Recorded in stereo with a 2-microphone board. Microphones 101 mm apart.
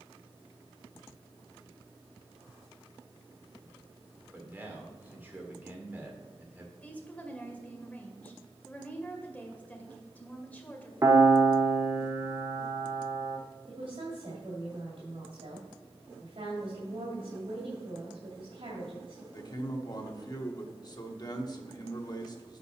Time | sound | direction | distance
4.3 | a man speaking | 20° right (ahead or behind) | 1.9 m
6.8 | a woman speaking | 15° left (ahead or behind) | 1.9 m
11.0 | a piano | 35° right (ahead or behind) | 0.8 m
13.7 | a woman speaking | 70° right (ahead or behind) | 2.5 m
19.3 | a man speaking | 40° left (ahead or behind) | 1.0 m